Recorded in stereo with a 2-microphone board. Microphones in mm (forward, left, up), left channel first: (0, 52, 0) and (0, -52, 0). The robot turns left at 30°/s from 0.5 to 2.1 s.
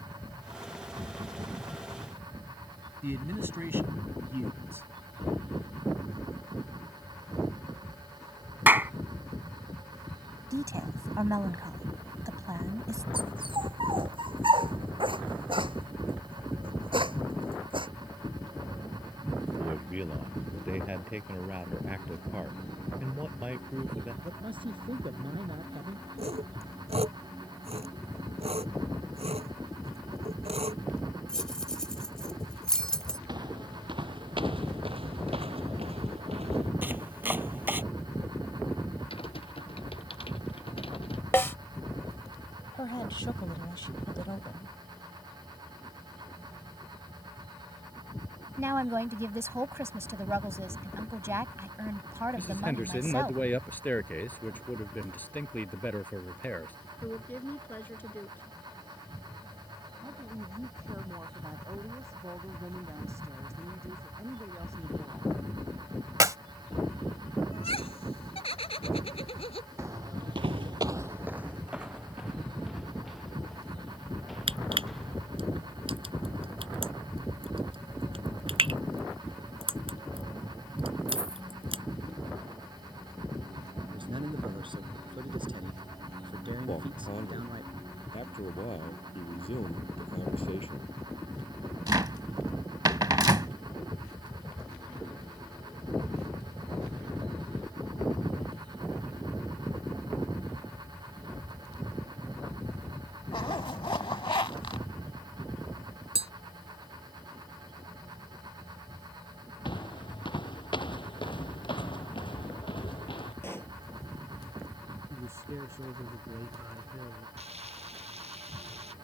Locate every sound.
1.0 s knocking: 35° right (ahead or behind); by 1.7 s 60° right (ahead or behind)
3.0 s a man speaking: 20° right (ahead or behind)
8.7 s a clap: 20° right (ahead or behind)
10.5 s a woman speaking: 35° right (ahead or behind)
13.1 s a dog barking: 55° right (ahead or behind)
19.5 s a man speaking: 15° right (ahead or behind)
24.2 s a man speaking: 55° right (ahead or behind)
26.2 s sawing: 75° right (ahead or behind)
31.3 s keys jangling: 5° left (ahead or behind)
33.3 s footsteps: 45° right (ahead or behind); by 36.7 s 70° right (ahead or behind)
36.8 s chopping: 20° right (ahead or behind)
39.1 s typing on a keyboard: 60° left (ahead or behind)
41.3 s a snare drum: 20° left (ahead or behind)
42.7 s a woman speaking: 40° left (ahead or behind)
48.6 s a woman speaking: 25° right (ahead or behind)
52.4 s a man speaking: 15° left (ahead or behind)
57.0 s a woman speaking: 15° left (ahead or behind)
60.0 s a woman speaking: 25° right (ahead or behind)
66.2 s a clap: 35° right (ahead or behind)
67.5 s laughter: 65° left (ahead or behind)
69.8 s footsteps: 25° right (ahead or behind); by 75.5 s centre (ahead or behind)
74.5 s crushing: 60° right (ahead or behind)
81.1 s a dropped coin: 5° right (ahead or behind)
83.9 s a man speaking: 55° right (ahead or behind)
86.7 s a man speaking: 60° left (ahead or behind)
91.9 s a cupboard door: 35° right (ahead or behind)
103.3 s a zipper: 55° left (ahead or behind)
106.2 s tapping: 70° right (ahead or behind)
109.7 s footsteps: 45° left (ahead or behind); by 113.3 s 50° left (ahead or behind)
113.4 s a pop: 20° left (ahead or behind)
115.1 s a man speaking: 25° right (ahead or behind)
117.4 s frying: 80° right